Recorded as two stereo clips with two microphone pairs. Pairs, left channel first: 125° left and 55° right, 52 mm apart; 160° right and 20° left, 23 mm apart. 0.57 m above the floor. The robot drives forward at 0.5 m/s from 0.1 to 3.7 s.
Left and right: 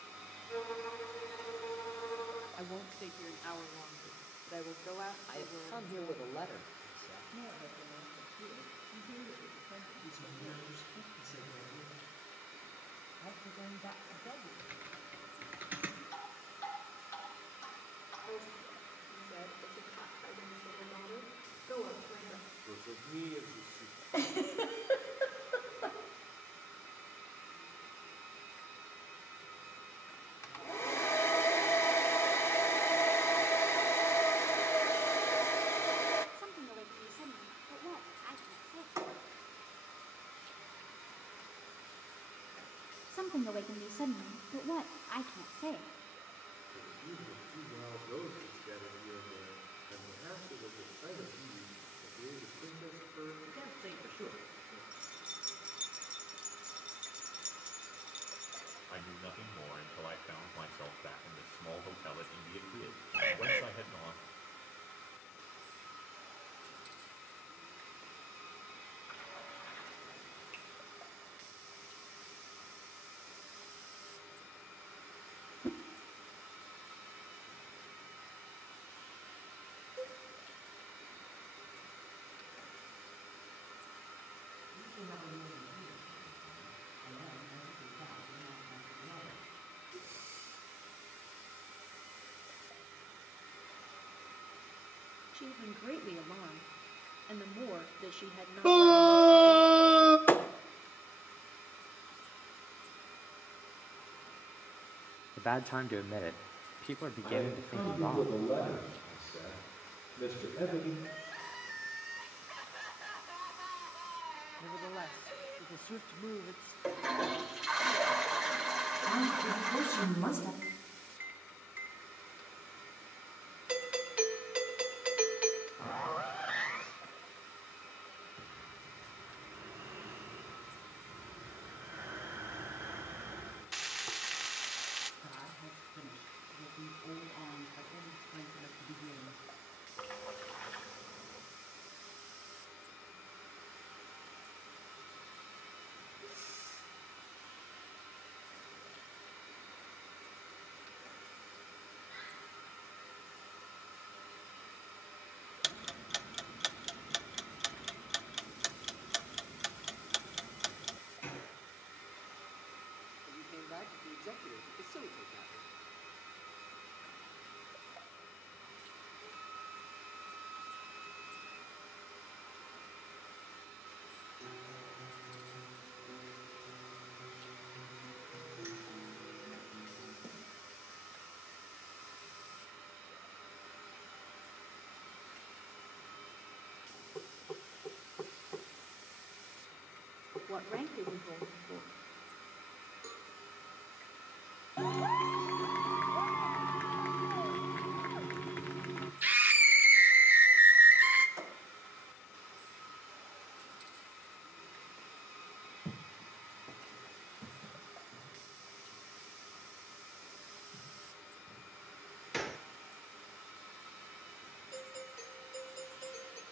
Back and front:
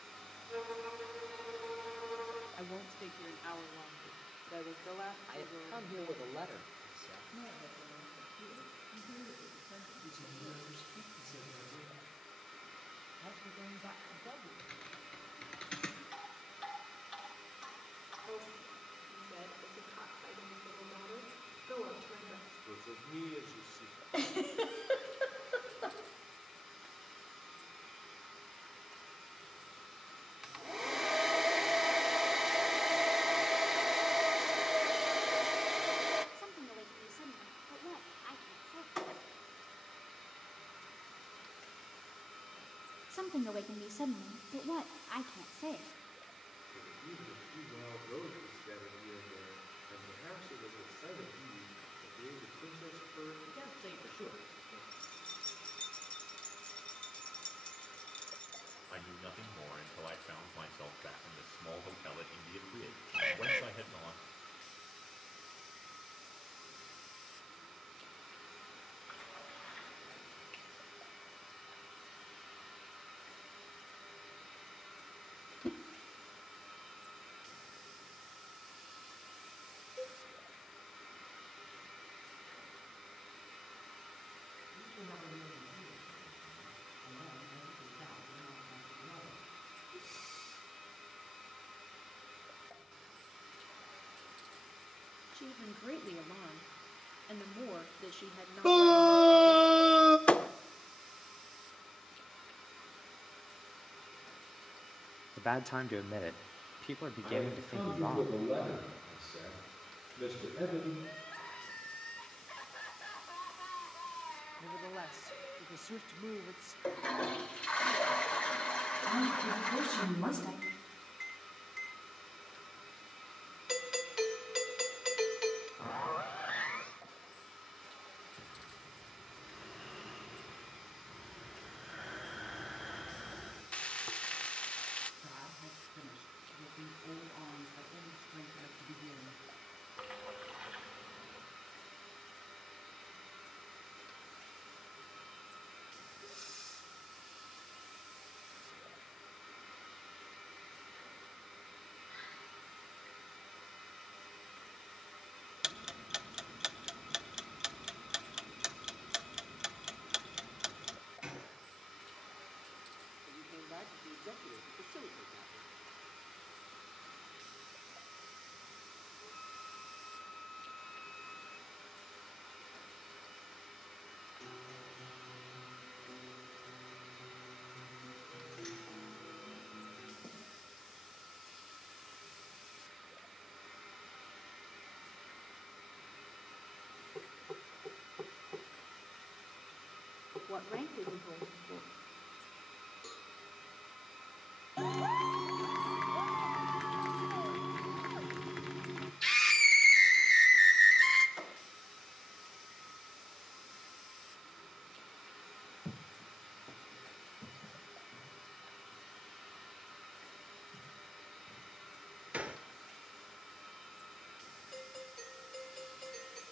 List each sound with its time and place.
0.5 s a violin: 65° left, 1.2 m; by 2.5 s 120° left, 1.2 m
2.6 s a woman speaking: 175° right, 0.7 m; by 6.3 s straight behind, 1.1 m
5.3 s a man speaking: 70° left, 1.2 m
7.3 s a woman speaking: 110° right, 8 m
10.0 s a woman speaking: 135° left, 7 m
13.2 s a woman speaking: 115° left, 2.5 m
14.6 s typing on a keyboard: 110° right, 1.8 m
16.1 s dripping: 120° left, 9 m
18.3 s a woman speaking: 100° left, 8 m
22.5 s a man speaking: 95° right, 1.7 m
24.1 s a giggle: 150° left, 1.8 m
30.4 s a hair dryer: 105° left, 0.9 m
36.4 s a woman speaking: 100° right, 1.1 m
39.0 s a thud: 75° right, 2.5 m
43.1 s a woman speaking: 135° left, 0.9 m
46.7 s a man speaking: 100° right, 8 m
53.4 s a man speaking: 115° right, 6 m
54.9 s keys jangling: 125° right, 1.3 m
58.9 s a man speaking: 155° left, 2.0 m
63.1 s a bird: 30° right, 0.5 m
69.1 s a splash: 175° left, 6 m
70.5 s a finger snap: 110° right, 2.5 m
75.6 s a whoosh: 170° left, 0.8 m
80.0 s a cowbell: 75° right, 1.5 m
84.7 s a man speaking: 85° right, 5 m
89.9 s breathing: 85° right, 7.5 m
95.3 s a woman speaking: 115° right, 1.3 m
98.6 s a scream: 15° right, 1.4 m
100.3 s a thud: 175° left, 0.6 m
105.4 s a man speaking: 155° left, 0.6 m
107.2 s a man speaking: 125° left, 8 m
111.0 s crying: 140° right, 1.5 m
114.6 s a man speaking: 105° left, 0.6 m
116.8 s a toilet flushing: 140° right, 2 m
119.1 s a woman speaking: 155° left, 4 m
120.6 s a microwave: 55° right, 0.6 m
123.7 s a doorbell: 35° right, 2.0 m
125.8 s a zipper: 165° right, 0.8 m
128.4 s breathing: 70° right, 2.5 m
133.7 s frying: 140° right, 0.6 m
135.2 s a woman speaking: 70° left, 3.5 m
140.0 s a splash: 70° left, 2 m
146.2 s breathing: 100° right, 5 m
152.1 s a bird: 175° right, 5 m
155.6 s ticking: 15° left, 0.5 m
161.2 s a gunshot: 85° left, 5 m
163.3 s a man speaking: 45° left, 1.3 m
169.2 s a flute: 125° right, 2.5 m
174.4 s a guitar: 90° right, 5 m
180.2 s a snare drum: 125° right, 7.5 m
187.2 s knocking: 50° left, 0.7 m
190.5 s a woman speaking: 120° right, 1.2 m
193.0 s a cowbell: 75° right, 1.9 m
194.8 s a clap: 115° left, 1.0 m
199.2 s a scream: 90° right, 1.4 m
201.4 s a thud: 45° right, 1.3 m
205.8 s footsteps: 120° left, 0.8 m; by 211.9 s 85° right, 8.5 m
212.3 s a gunshot: 30° left, 0.7 m
214.7 s a doorbell: 145° left, 3 m